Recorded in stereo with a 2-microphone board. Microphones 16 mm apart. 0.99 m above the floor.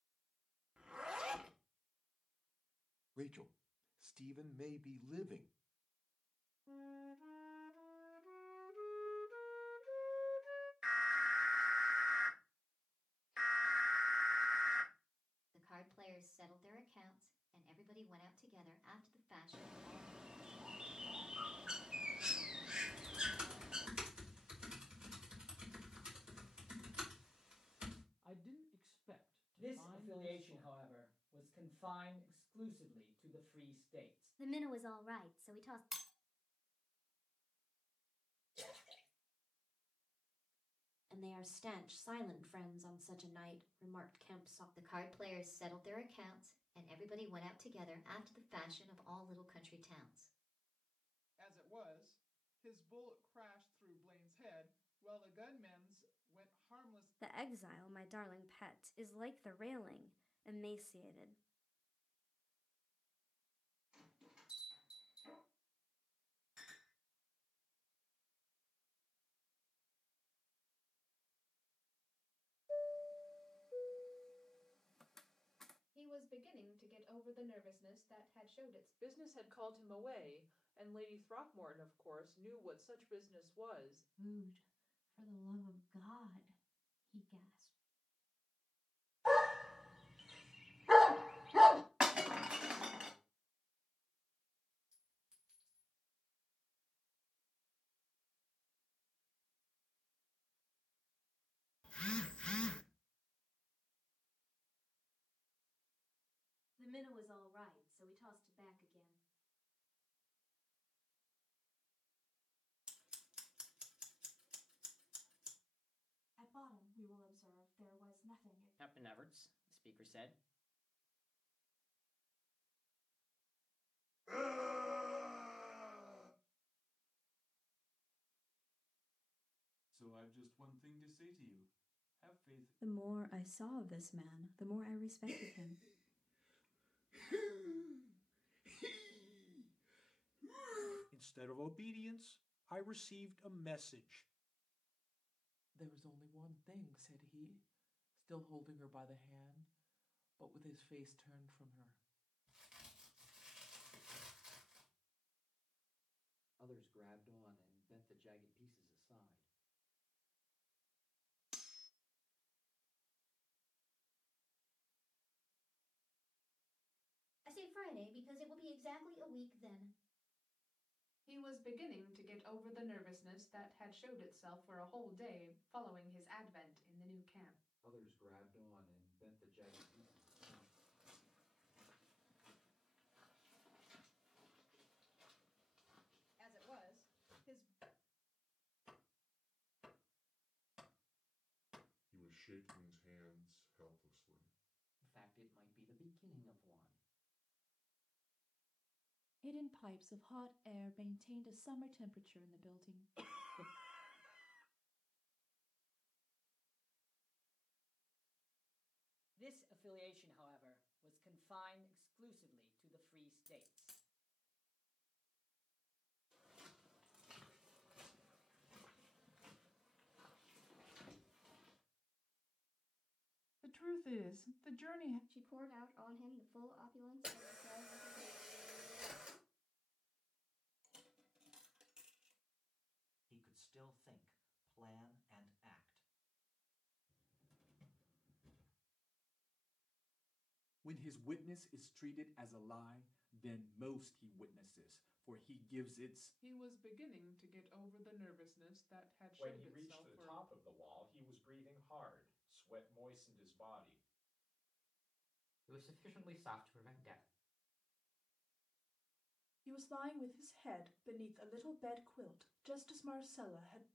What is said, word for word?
Rachel, Stephen may be living. The card players settled their accounts, and everybody went out together after the fashion of all. I didn't expect to This find affiliation, this however, was confined exclusively to the Free States. The minnow was all right, so we tossed... And they are stanch, silent friends on such a night, remarked Kemp softly. The card players settled their accounts, and everybody went out together after the fashion of all little country towns. As it was, his bullet crashed through Blaine's head, while the gunman's went harmless. The exile, my darling pet, is like the railing, emaciated. He was beginning to get over the nervousness that had showed its. Business had called him away, and Lady Throckmorton, of course, knew what such business was. Food, for the love of God, he gasped. The minnow was all right, so we tossed it back again. At bottom, we will observe, there was nothing. Captain Everts, the speaker said. So I've just one thing to say to you. Have faith. The more I saw of this man, the more I respected him. Instead of obedience, I received a message. There is only one thing, said he, still holding her by the hand, but with his face turned from her. Others grabbed on and bent the jagged pieces aside. I say Friday because it will be exactly a week then. He was beginning to get over the nervousness that had showed itself for a whole day following his advent in the new camp. Others grabbed on and bent the jagged pieces aside. As it was, his... He was shaking his hands helplessly. In fact, it might be the beginning of one. Hidden pipes of hot air maintained a summer temperature in the building. This affiliation, however, was confined exclusively to the Free States. The truth is, the journey... She poured out on him the full opulence of the He could still think, plan, and act. When his witness is treated as a lie, then most he witnesses, for he gives its... He was beginning to get over the nervousness that had showed itself. When he reached the for... top of the wall, he was breathing hard. Sweat moistened his body. It was sufficiently soft to prevent death. He was lying with his head beneath a little bed quilt, just as Marcella had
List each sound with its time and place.
0.8 s a zipper: 85° right, 1.3 m
3.2 s a man speaking: 50° right (ahead or behind), 0.9 m
6.7 s a flute: 15° right (ahead or behind), 0.8 m
10.8 s an alarm: 45° right (ahead or behind), 4.5 m
15.5 s a woman speaking: 75° right (ahead or behind), 2.5 m
19.5 s a bird: 50° right (ahead or behind), 0.7 m
22.9 s typing on a keyboard: 70° right (ahead or behind), 4.5 m
28.2 s a man speaking: 40° right (ahead or behind), 1.0 m
29.6 s a man speaking: 75° right (ahead or behind), 3.5 m
34.4 s a woman speaking: centre (ahead or behind), 1.3 m
35.9 s breaking glass: 15° right (ahead or behind), 1.8 m
38.6 s a splash: 50° right (ahead or behind), 5.5 m
41.1 s a woman speaking: 55° right (ahead or behind), 1.9 m
44.8 s a woman speaking: 55° right (ahead or behind), 2 m
51.4 s a woman speaking: 65° right (ahead or behind), 1.6 m
57.2 s a woman speaking: 5° right (ahead or behind), 0.7 m
63.9 s a bell: 70° right (ahead or behind), 4.5 m
66.6 s a clink: 50° right (ahead or behind), 5 m
72.7 s a chime: 20° left (ahead or behind), 0.6 m
76.0 s a woman speaking: 65° right (ahead or behind), 4.5 m
79.0 s a woman speaking: 65° right (ahead or behind), 2.5 m
84.2 s a woman speaking: 45° right (ahead or behind), 7 m
89.2 s a dog barking: 25° right (ahead or behind), 1.3 m
92.0 s breaking glass: 70° right (ahead or behind), 2.5 m
94.9 s a clink: 55° right (ahead or behind), 5 m
101.8 s a phone buzzing: 75° left (ahead or behind), 0.6 m
106.8 s a woman speaking: 55° right (ahead or behind), 7 m
112.9 s scissors: 65° right (ahead or behind), 1.9 m
116.4 s a woman speaking: 40° right (ahead or behind), 6 m
118.8 s a man speaking: 55° right (ahead or behind), 1.2 m
124.3 s a shout: 40° right (ahead or behind), 3.5 m
129.9 s a man speaking: 45° right (ahead or behind), 3 m
132.8 s a woman speaking: 35° right (ahead or behind), 0.8 m
135.3 s a gasp: 70° right (ahead or behind), 4.5 m
141.1 s a man speaking: 25° left (ahead or behind), 0.6 m
145.8 s a woman speaking: 75° right (ahead or behind), 1.2 m
152.5 s a crack: 80° right, 3 m
156.6 s a man speaking: 75° right (ahead or behind), 2.5 m
161.5 s cutlery clinking: 30° right (ahead or behind), 0.7 m
167.4 s a woman speaking: 60° right (ahead or behind), 4.5 m
171.3 s a woman speaking: 40° right (ahead or behind), 4 m
177.8 s a man speaking: 50° right (ahead or behind), 4 m
179.6 s footsteps: 40° right (ahead or behind), 1.6 m; by 187.4 s 55° right (ahead or behind), 5.5 m
186.4 s a woman speaking: 70° right (ahead or behind), 2.5 m
187.8 s chopping: 45° right (ahead or behind), 7.5 m
192.1 s a man speaking: 40° right (ahead or behind), 2.5 m
195.0 s a man speaking: 85° right, 3 m
199.4 s a woman speaking: 45° right (ahead or behind), 0.6 m
203.2 s a cough: 80° right, 1.3 m
209.4 s a man speaking: 60° right (ahead or behind), 1.5 m
213.5 s a dropped coin: 20° right (ahead or behind), 1.4 m
216.3 s footsteps: 60° right (ahead or behind), 2.5 m
220.8 s a squeak: 60° left (ahead or behind), 0.7 m
223.6 s a woman speaking: 60° left (ahead or behind), 1.1 m
225.3 s a woman speaking: 70° right (ahead or behind), 1.8 m
227.2 s a camera shutter: 70° right (ahead or behind), 5.5 m
230.8 s a dropped coin: 45° right (ahead or behind), 1.6 m
233.3 s a man speaking: 70° right (ahead or behind), 3 m
237.1 s a cupboard door: 50° right (ahead or behind), 5.5 m
240.8 s a man speaking: centre (ahead or behind), 0.9 m
246.4 s a woman speaking: 40° right (ahead or behind), 1.8 m
249.4 s a man speaking: 70° right (ahead or behind), 5.5 m
255.7 s a man speaking: 50° right (ahead or behind), 2.5 m
259.7 s a woman speaking: 50° right (ahead or behind), 2.5 m